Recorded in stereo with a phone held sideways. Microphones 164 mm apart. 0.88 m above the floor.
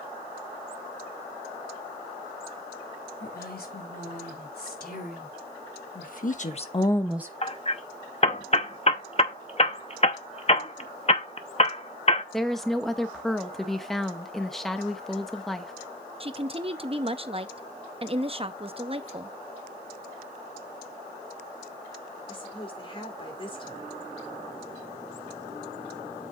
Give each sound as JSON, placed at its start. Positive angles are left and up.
{"t": 3.2, "sound": "a woman speaking", "side_deg": 80, "distance_m": 5.0}
{"t": 7.4, "sound": "hammering", "side_deg": 40, "distance_m": 0.8}
{"t": 12.3, "sound": "a woman speaking", "side_deg": 0, "distance_m": 1.1}
{"t": 16.2, "sound": "a woman speaking", "side_deg": -35, "distance_m": 0.8}
{"t": 22.3, "sound": "a woman speaking", "side_deg": 35, "distance_m": 3.5}